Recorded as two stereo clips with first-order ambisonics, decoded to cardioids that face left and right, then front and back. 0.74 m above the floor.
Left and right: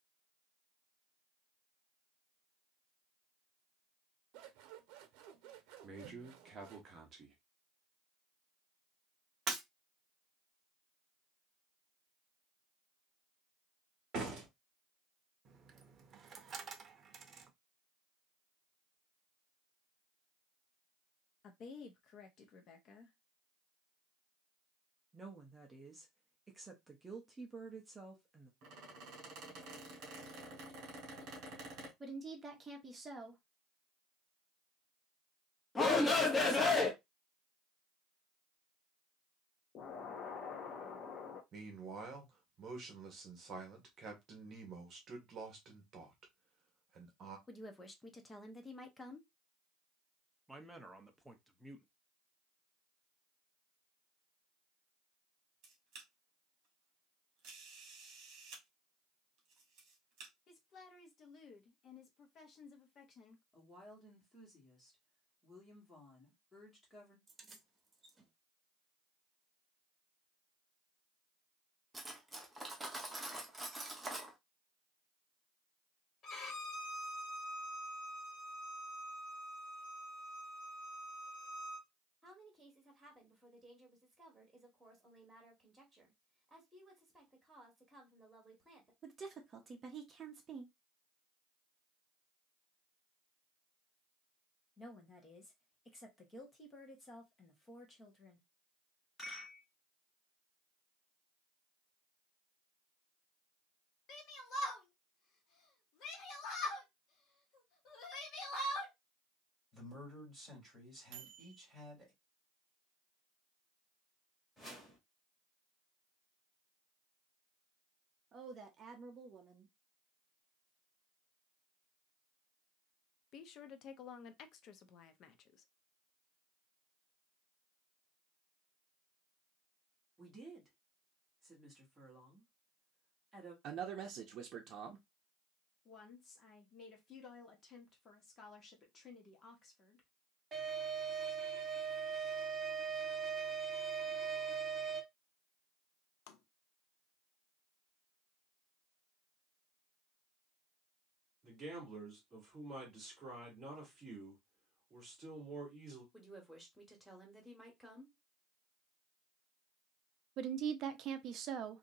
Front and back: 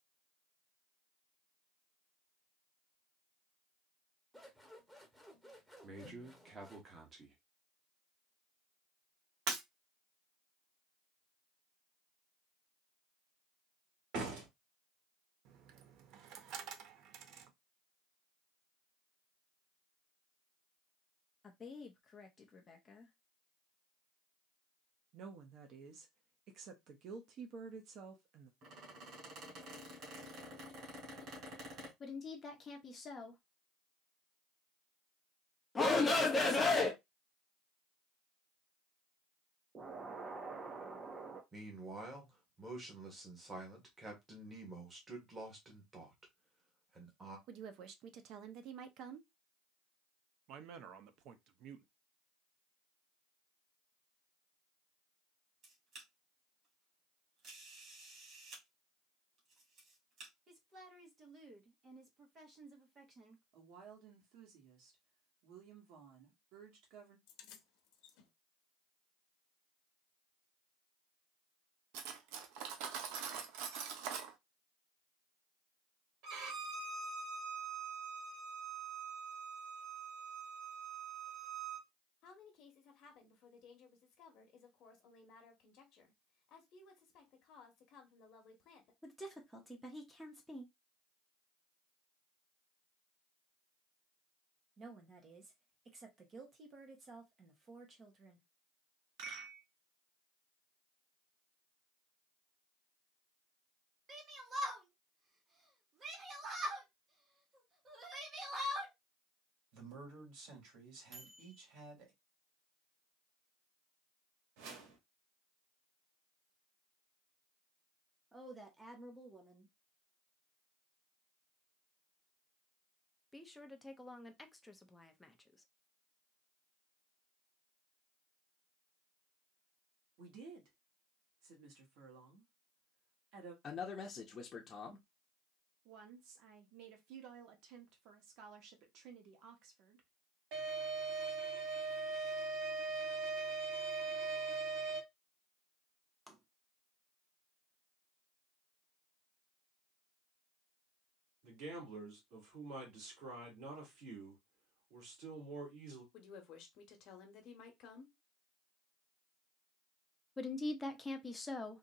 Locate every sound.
4.3 s scissors: 95° right, 0.7 m
5.8 s a man speaking: 130° right, 1.0 m
9.5 s breaking glass: 155° right, 1.9 m
14.1 s a door slam: 150° right, 2 m
15.4 s a dropped coin: 150° right, 0.5 m
21.4 s a woman speaking: 65° left, 0.6 m
25.1 s a woman speaking: 165° right, 0.7 m
28.6 s a squeak: 130° right, 2.0 m
32.0 s a woman speaking: 25° right, 0.8 m
35.8 s a shout: 50° left, 0.8 m
39.8 s an explosion: 120° left, 0.7 m
41.5 s a man speaking: 120° right, 1.2 m
47.5 s a woman speaking: 165° left, 0.6 m
50.5 s a man speaking: 175° right, 0.6 m
55.6 s a camera shutter: 130° right, 1.9 m
60.5 s a woman speaking: 130° left, 1.1 m
63.5 s a woman speaking: 165° left, 1.7 m
67.3 s keys jangling: 15° right, 0.8 m
71.9 s cutlery clinking: 175° right, 0.7 m
76.2 s a violin: 155° left, 1.6 m
82.2 s a woman speaking: 5° right, 1.2 m
89.0 s a woman speaking: 105° right, 0.8 m
94.8 s a woman speaking: 145° left, 1.1 m
99.2 s a rattle: 175° left, 1.6 m
104.1 s a shout: 120° left, 1.5 m
109.7 s a man speaking: 175° right, 3 m
111.1 s a microwave: 105° right, 0.6 m
114.6 s a whoosh: 170° left, 1.5 m
118.3 s a woman speaking: 105° right, 0.7 m
123.3 s a woman speaking: 80° left, 0.5 m
130.2 s a woman speaking: 170° right, 1.8 m
133.6 s a man speaking: 60° right, 0.6 m
135.8 s a woman speaking: 150° left, 1.1 m
140.5 s a violin: 165° right, 2.5 m
146.3 s tapping: 95° left, 0.6 m
151.4 s a man speaking: 165° right, 2.5 m
156.1 s a woman speaking: straight ahead, 1.1 m
160.4 s a woman speaking: 75° right, 0.5 m